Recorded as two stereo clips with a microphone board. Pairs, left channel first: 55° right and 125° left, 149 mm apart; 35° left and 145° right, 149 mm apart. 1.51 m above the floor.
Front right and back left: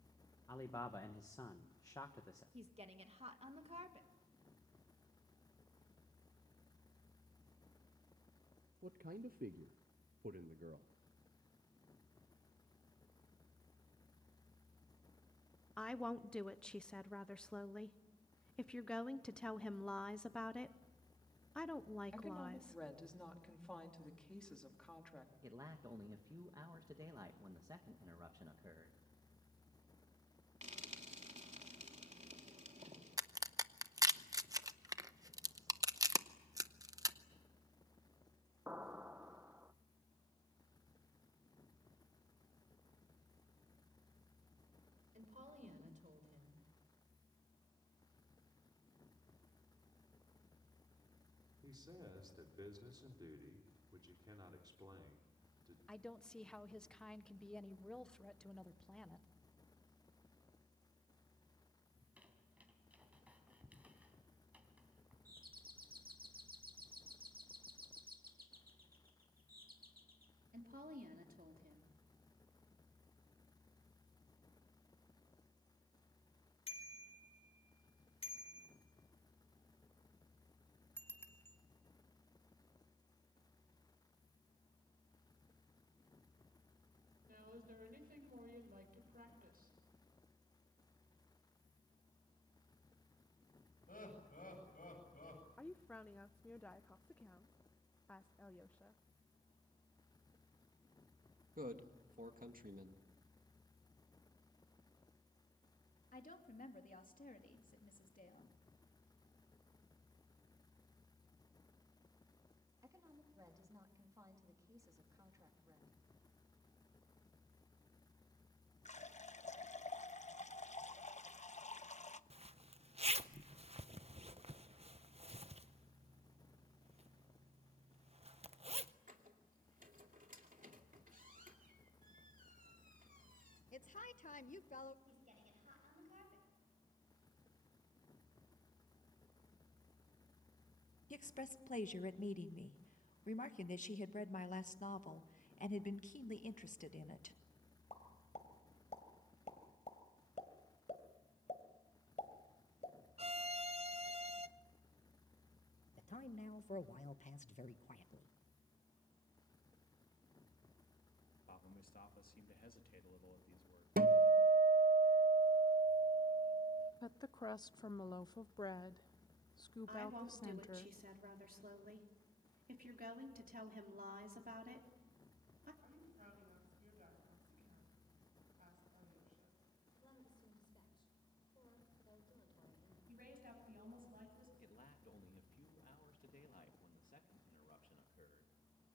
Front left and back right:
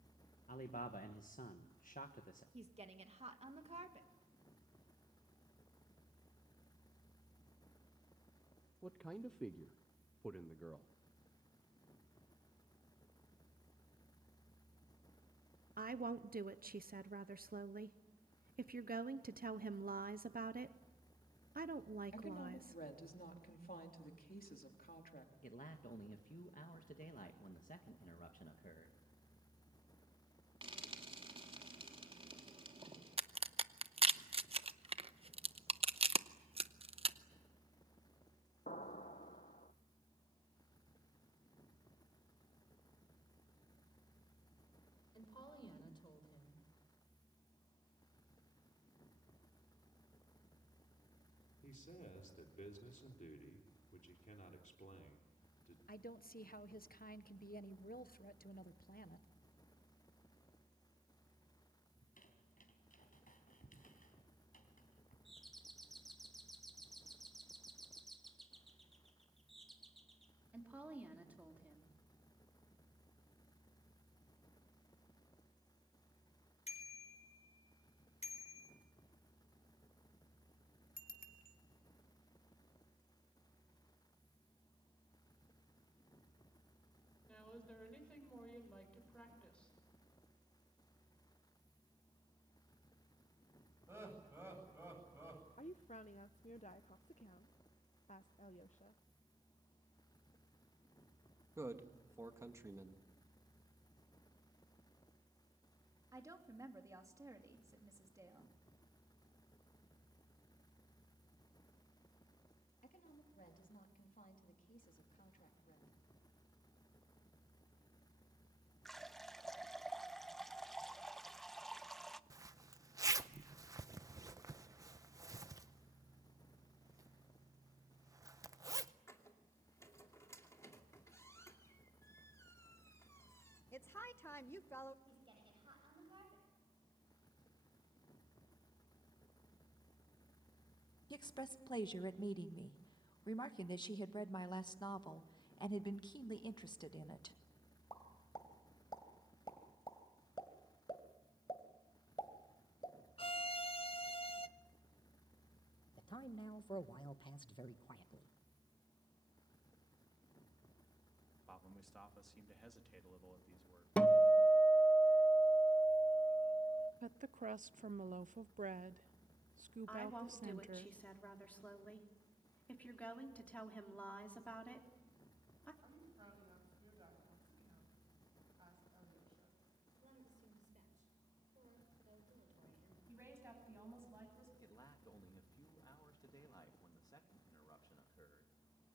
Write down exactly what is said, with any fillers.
Ali Baba and his son, shocked at this. He's getting it hot on the carpet. What kind of figure? Put in the girl. I won't do it, she said rather slowly. If you're going to tell him lies about it, I don't like Economic lies. Rent is not confined to the cases of contract. It lacked only a few hours to daylight when the second interruption occurred. And Pollyanna told him. He says that business and duty, which he cannot explain, to I don't see how his kind can be any real threat to another planet. And Pollyanna told him. Now, is there anything more you'd like to practice? Are you frowning us from your Diakoff's account? Asked Alyosha. Good, four countrymen. I don't remember the austerity, said Missus Dale. Economic rent is not confined to the cases of contract rent. It's high time you fellow... He's getting it hot on the carpet. She expressed pleasure at meeting me, remarking that she had read my last novel and had been keenly interested in it. The time now for a while passed very quietly. Baba Mustafa seemed to hesitate a little at these words. Cut the crust from a loaf of bread. Scoop I out the center. I won't do it, she said rather slowly. If you're going to tell him lies about it, I... He raised up and almost lifeless. It lacked only a few hours to daylight when the second interruption occurred.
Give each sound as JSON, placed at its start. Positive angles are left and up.
{"t": 0.5, "sound": "a man speaking", "azimuth_deg": 10, "distance_m": 1.4}
{"t": 2.5, "sound": "a woman speaking", "azimuth_deg": 170, "distance_m": 2.0}
{"t": 8.8, "sound": "a man speaking", "azimuth_deg": 120, "distance_m": 0.8}
{"t": 15.8, "sound": "a woman speaking", "azimuth_deg": -140, "distance_m": 0.8}
{"t": 22.1, "sound": "a woman speaking", "azimuth_deg": 30, "distance_m": 3.5}
{"t": 25.4, "sound": "a man speaking", "azimuth_deg": 60, "distance_m": 1.7}
{"t": 30.6, "sound": "frying", "azimuth_deg": 160, "distance_m": 3.0}
{"t": 33.2, "sound": "a crack", "azimuth_deg": -175, "distance_m": 0.7}
{"t": 38.7, "sound": "an explosion", "azimuth_deg": 50, "distance_m": 0.8}
{"t": 45.1, "sound": "a woman speaking", "azimuth_deg": 90, "distance_m": 5.5}
{"t": 51.6, "sound": "a man speaking", "azimuth_deg": 65, "distance_m": 3.0}
{"t": 55.9, "sound": "a woman speaking", "azimuth_deg": 30, "distance_m": 1.2}
{"t": 62.0, "sound": "a squeak", "azimuth_deg": 45, "distance_m": 3.5}
{"t": 65.2, "sound": "a doorbell", "azimuth_deg": 120, "distance_m": 2.5}
{"t": 70.5, "sound": "a woman speaking", "azimuth_deg": 135, "distance_m": 3.5}
{"t": 76.7, "sound": "a bicycle bell", "azimuth_deg": -10, "distance_m": 4.5}
{"t": 81.0, "sound": "a bicycle bell", "azimuth_deg": 20, "distance_m": 2.5}
{"t": 87.3, "sound": "a woman speaking", "azimuth_deg": 115, "distance_m": 7.0}
{"t": 93.9, "sound": "laughter", "azimuth_deg": -75, "distance_m": 9.5}
{"t": 95.6, "sound": "a woman speaking", "azimuth_deg": 20, "distance_m": 0.6}
{"t": 101.6, "sound": "a man speaking", "azimuth_deg": 140, "distance_m": 2.0}
{"t": 106.1, "sound": "a woman speaking", "azimuth_deg": -80, "distance_m": 3.0}
{"t": 112.8, "sound": "a woman speaking", "azimuth_deg": 55, "distance_m": 3.5}
{"t": 118.8, "sound": "a running tap", "azimuth_deg": -55, "distance_m": 0.8}
{"t": 122.3, "sound": "a zipper", "azimuth_deg": 155, "distance_m": 0.7}
{"t": 129.1, "sound": "a squeak", "azimuth_deg": 105, "distance_m": 2.5}
{"t": 133.7, "sound": "a woman speaking", "azimuth_deg": -40, "distance_m": 0.9}
{"t": 135.1, "sound": "a woman speaking", "azimuth_deg": 155, "distance_m": 8.5}
{"t": 141.1, "sound": "a woman speaking", "azimuth_deg": -25, "distance_m": 1.4}
{"t": 147.9, "sound": "a pop", "azimuth_deg": -25, "distance_m": 3.0}
{"t": 153.2, "sound": "a violin", "azimuth_deg": 80, "distance_m": 0.8}
{"t": 156.0, "sound": "a man speaking", "azimuth_deg": -25, "distance_m": 1.2}
{"t": 161.5, "sound": "a man speaking", "azimuth_deg": -55, "distance_m": 2.5}
{"t": 164.0, "sound": "a guitar", "azimuth_deg": 115, "distance_m": 0.6}
{"t": 167.0, "sound": "a woman speaking", "azimuth_deg": -115, "distance_m": 0.5}
{"t": 169.9, "sound": "a woman speaking", "azimuth_deg": 115, "distance_m": 3.5}
{"t": 175.8, "sound": "a woman speaking", "azimuth_deg": 155, "distance_m": 9.0}
{"t": 179.9, "sound": "a woman speaking", "azimuth_deg": -115, "distance_m": 7.0}
{"t": 183.1, "sound": "a woman speaking", "azimuth_deg": 140, "distance_m": 9.5}
{"t": 184.6, "sound": "a man speaking", "azimuth_deg": -30, "distance_m": 3.0}